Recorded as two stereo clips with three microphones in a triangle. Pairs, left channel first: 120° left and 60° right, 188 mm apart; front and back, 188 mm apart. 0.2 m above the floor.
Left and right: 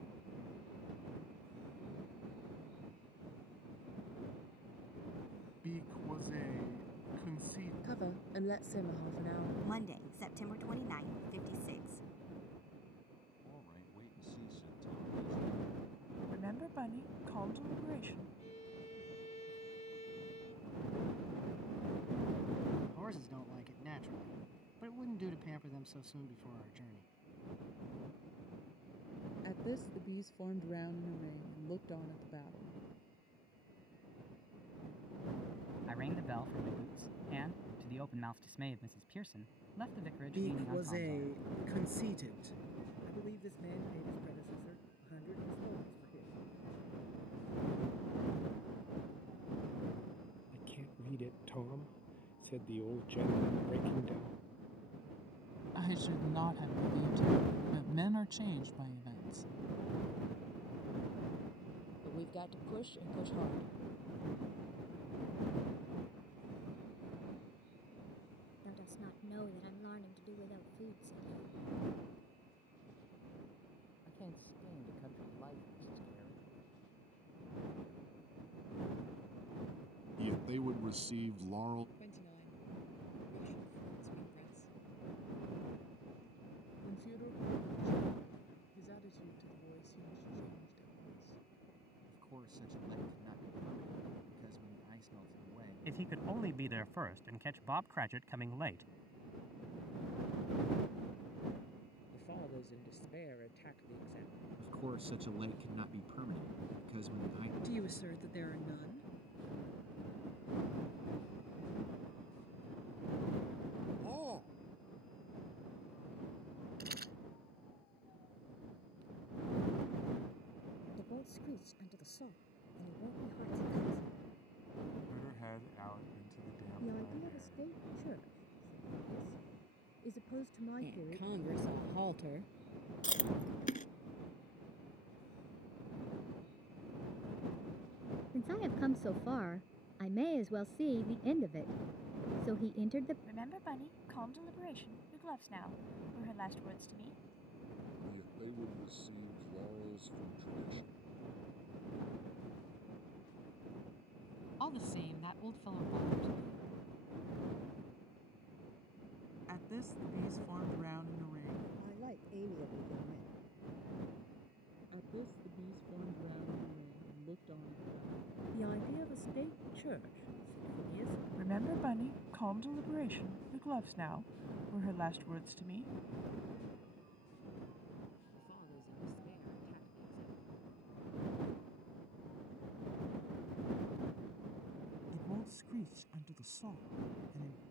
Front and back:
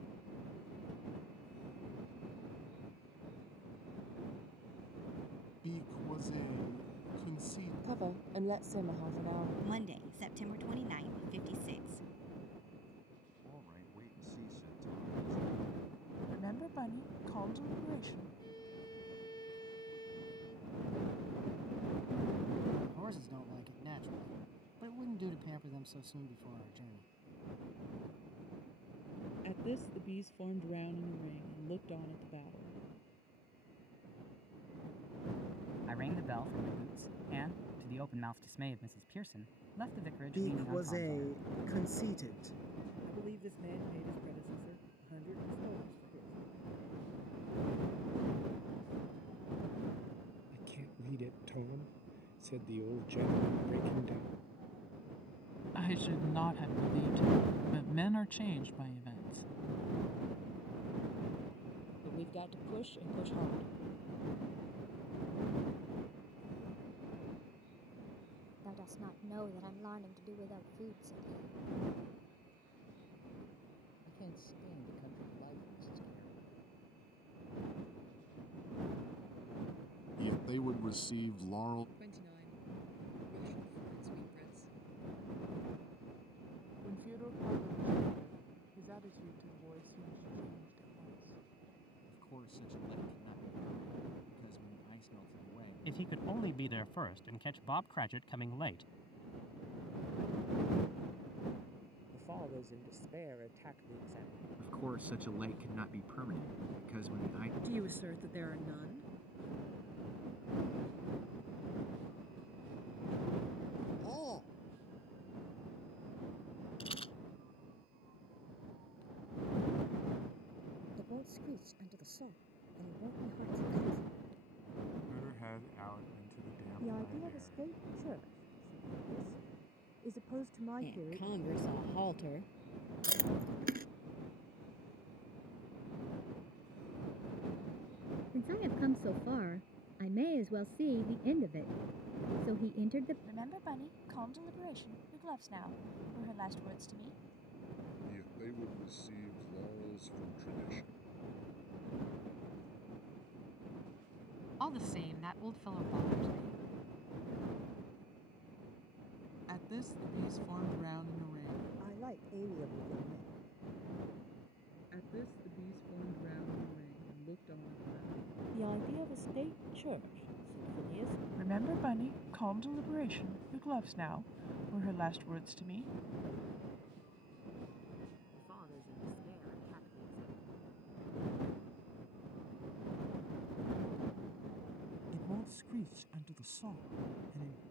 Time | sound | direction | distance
5.6 | a man speaking | 15° left | ?
7.8 | a woman speaking | 125° left | ?
9.6 | a woman speaking | 170° right | ?
13.4 | a man speaking | 135° left | ?
16.3 | a woman speaking | 5° right | ?
18.4 | a violin | 65° left | ?
22.9 | a man speaking | 140° right | ?
29.4 | a woman speaking | 50° left | ?
35.9 | a man speaking | 125° right | ?
40.4 | a man speaking | 70° right | ?
43.1 | a man speaking | 140° left | ?
50.5 | a man speaking | 160° right | ?
55.8 | a woman speaking | 70° right | ?
62.0 | a woman speaking | 55° left | ?
68.6 | a woman speaking | 110° left | ?
74.0 | a man speaking | 40° left | ?
80.2 | a man speaking | 40° right | ?
82.0 | a woman speaking | 165° left | ?
86.8 | a woman speaking | 100° left | ?
92.1 | a man speaking | 20° right | ?
95.8 | a man speaking | 5° right | ?
102.1 | a woman speaking | 105° left | ?
104.6 | a man speaking | 100° right | ?
107.6 | a woman speaking | 105° left | ?
114.0 | a man speaking | straight ahead | ?
116.8 | a rattle | 55° right | ?
121.0 | a woman speaking | 145° left | ?
125.1 | a man speaking | 65° left | ?
126.8 | a woman speaking | 105° left | ?
130.8 | a woman speaking | 35° right | ?
133.0 | chewing | 155° left | ?
138.3 | a woman speaking | 150° right | ?
143.3 | a woman speaking | 175° right | ?
148.1 | a man speaking | 5° right | ?
154.6 | a woman speaking | 95° left | ?
159.5 | a woman speaking | 125° right | ?
161.8 | a man speaking | 105° right | ?
164.9 | a woman speaking | 5° right | ?
168.5 | a woman speaking | 125° left | ?
171.4 | a woman speaking | 115° right | ?
178.3 | a woman speaking | 105° left | ?
185.1 | a woman speaking | 115° right | ?